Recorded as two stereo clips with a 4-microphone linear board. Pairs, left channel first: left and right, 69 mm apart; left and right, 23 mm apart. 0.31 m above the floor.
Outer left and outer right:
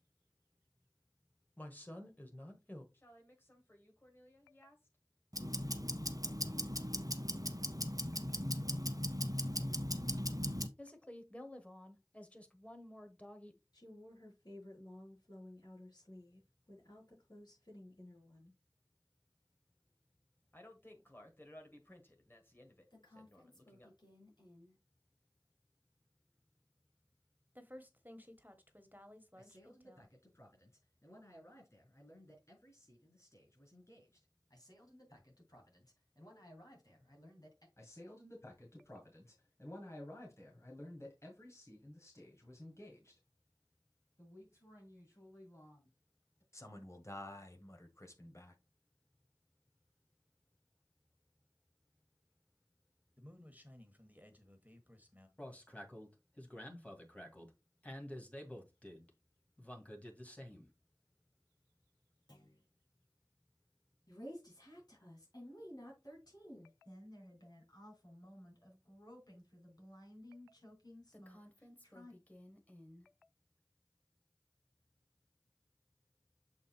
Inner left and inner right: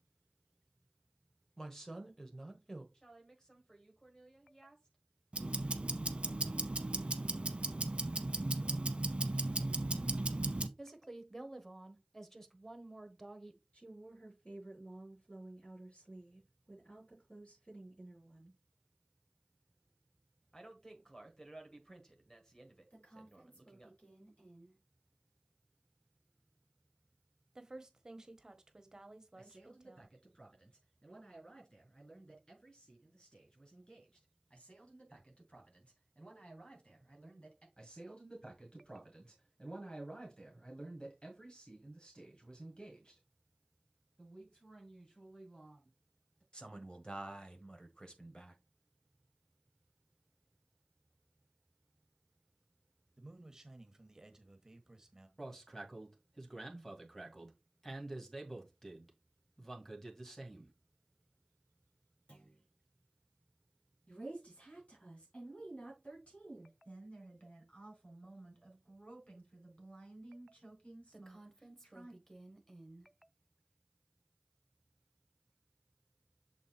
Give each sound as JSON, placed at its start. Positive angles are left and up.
{"t": 1.6, "sound": "a woman speaking", "side_deg": 25, "distance_m": 1.3}
{"t": 2.9, "sound": "a woman speaking", "side_deg": 30, "distance_m": 1.7}
{"t": 5.3, "sound": "ticking", "side_deg": -55, "distance_m": 0.8}
{"t": 10.8, "sound": "a woman speaking", "side_deg": 20, "distance_m": 1.2}
{"t": 13.7, "sound": "a woman speaking", "side_deg": 70, "distance_m": 5.5}
{"t": 20.5, "sound": "a man speaking", "side_deg": 30, "distance_m": 1.6}
{"t": 22.9, "sound": "a woman speaking", "side_deg": 75, "distance_m": 4.5}
{"t": 27.6, "sound": "a woman speaking", "side_deg": -25, "distance_m": 1.1}
{"t": 29.4, "sound": "a man speaking", "side_deg": 40, "distance_m": 4.0}
{"t": 34.5, "sound": "a man speaking", "side_deg": 60, "distance_m": 3.0}
{"t": 37.8, "sound": "a man speaking", "side_deg": 40, "distance_m": 2.0}
{"t": 44.2, "sound": "a woman speaking", "side_deg": 45, "distance_m": 2.5}
{"t": 46.5, "sound": "a man speaking", "side_deg": 45, "distance_m": 1.3}
{"t": 53.2, "sound": "a man speaking", "side_deg": -20, "distance_m": 1.2}
{"t": 55.4, "sound": "a man speaking", "side_deg": 20, "distance_m": 1.8}
{"t": 62.3, "sound": "a clunk", "side_deg": 80, "distance_m": 4.0}
{"t": 64.1, "sound": "a woman speaking", "side_deg": 60, "distance_m": 3.0}
{"t": 66.8, "sound": "a woman speaking", "side_deg": 60, "distance_m": 3.5}
{"t": 71.1, "sound": "a woman speaking", "side_deg": 20, "distance_m": 1.4}